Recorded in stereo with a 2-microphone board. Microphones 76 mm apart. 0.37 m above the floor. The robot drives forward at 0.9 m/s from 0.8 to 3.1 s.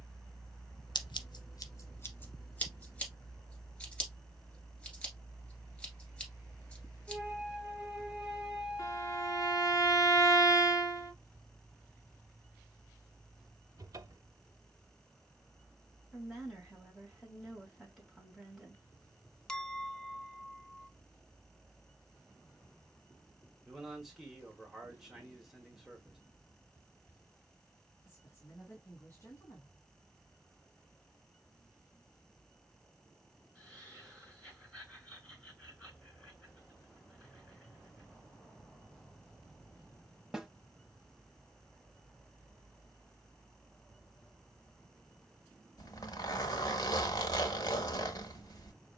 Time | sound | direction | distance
0.9 | scissors | 70° left (ahead or behind) | 0.6 m
7.1 | a flute | 15° right (ahead or behind) | 3 m
8.8 | a violin | 45° left (ahead or behind) | 1.7 m
13.8 | a cupboard door | 50° right (ahead or behind) | 0.6 m
16.1 | a woman speaking | centre (ahead or behind) | 2.5 m
19.5 | a clink | 10° left (ahead or behind) | 0.6 m
23.6 | a man speaking | 5° right (ahead or behind) | 1.5 m
28.1 | a woman speaking | 35° left (ahead or behind) | 2 m
33.5 | laughter | 10° left (ahead or behind) | 4.5 m
40.3 | a snare drum | 5° right (ahead or behind) | 0.7 m
45.8 | a zipper | 60° left (ahead or behind) | 1.1 m